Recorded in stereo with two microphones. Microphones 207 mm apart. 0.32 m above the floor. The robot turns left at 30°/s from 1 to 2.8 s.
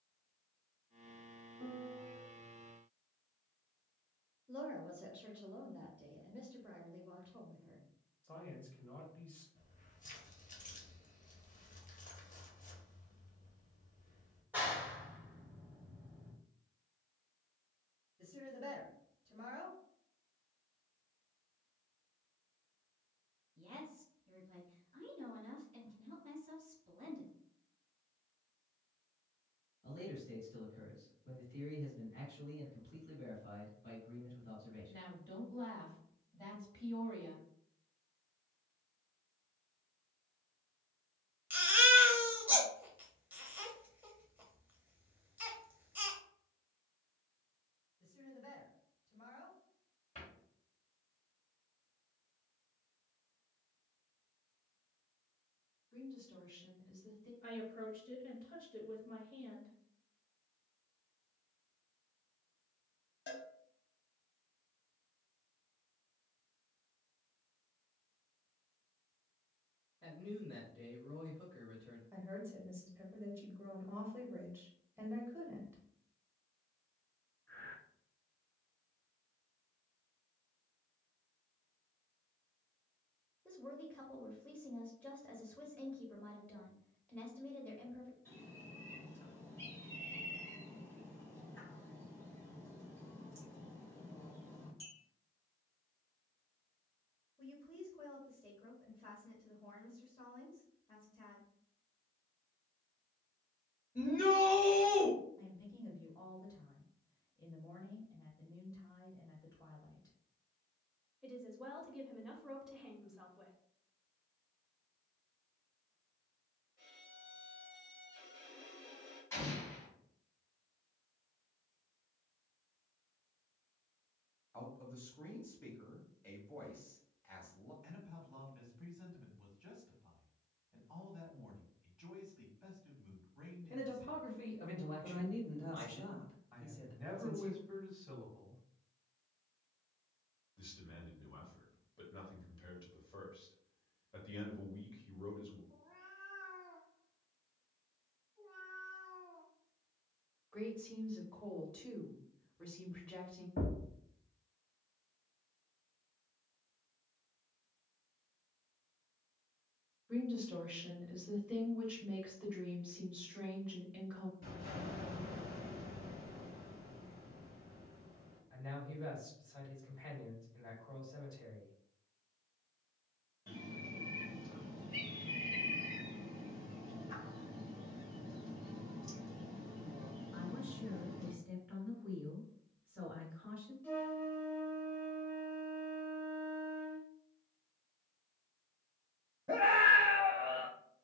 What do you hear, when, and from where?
1.6 s a piano: 40° right (ahead or behind), 0.8 m; by 2.2 s 25° right (ahead or behind), 0.8 m
4.5 s a woman speaking: 10° right (ahead or behind), 0.9 m
8.2 s a man speaking: 5° left (ahead or behind), 1.1 m
9.6 s keys jangling: 35° left (ahead or behind), 0.6 m
14.5 s a clap: 10° right (ahead or behind), 1.0 m
18.2 s a woman speaking: 30° right (ahead or behind), 1.6 m
23.6 s a woman speaking: 35° right (ahead or behind), 1.4 m
29.8 s a man speaking: 40° left (ahead or behind), 1.9 m
34.9 s a woman speaking: 20° left (ahead or behind), 1.9 m
41.5 s a baby crying: 10° right (ahead or behind), 0.7 m
48.0 s a woman speaking: 30° left (ahead or behind), 1.8 m
50.1 s a cupboard door: 30° left (ahead or behind), 1.7 m
55.9 s a woman speaking: 20° left (ahead or behind), 1.5 m
57.4 s a woman speaking: 40° left (ahead or behind), 1.2 m
63.3 s a cowbell: 55° left (ahead or behind), 0.5 m
70.0 s a man speaking: 25° left (ahead or behind), 1.3 m
72.1 s a woman speaking: 10° right (ahead or behind), 1.1 m
77.5 s breathing: 10° left (ahead or behind), 0.9 m
83.5 s a woman speaking: 5° left (ahead or behind), 1.0 m
88.2 s a bird: 10° left (ahead or behind), 1.8 m
94.8 s a clink: 70° left (ahead or behind), 1.4 m
97.4 s a woman speaking: 20° left (ahead or behind), 1.1 m
104.0 s a shout: 40° left (ahead or behind), 1.4 m
105.4 s a woman speaking: 15° left (ahead or behind), 1.3 m
111.2 s a woman speaking: centre (ahead or behind), 0.9 m
116.8 s a violin: 40° left (ahead or behind), 1.6 m
119.3 s an explosion: 10° left (ahead or behind), 1.7 m
124.5 s a man speaking: 10° left (ahead or behind), 1.3 m
127.8 s a man speaking: 5° right (ahead or behind), 1.6 m
133.7 s a man speaking: 35° left (ahead or behind), 1.4 m
135.0 s a woman speaking: 25° left (ahead or behind), 1.6 m
136.5 s a man speaking: centre (ahead or behind), 1.7 m
140.6 s a man speaking: 25° left (ahead or behind), 1.0 m
145.7 s a cat meowing: 20° right (ahead or behind), 1.2 m
150.5 s a woman speaking: 5° left (ahead or behind), 1.1 m
153.6 s a thud: 45° left (ahead or behind), 1.1 m
160.1 s a woman speaking: 5° right (ahead or behind), 1.3 m
164.4 s an explosion: 40° left (ahead or behind), 1.6 m
168.5 s a man speaking: 20° left (ahead or behind), 1.9 m
173.5 s a bird: 20° right (ahead or behind), 1.5 m
180.3 s a woman speaking: 5° right (ahead or behind), 1.9 m
183.8 s a flute: 10° left (ahead or behind), 0.7 m
189.5 s a scream: 25° right (ahead or behind), 1.0 m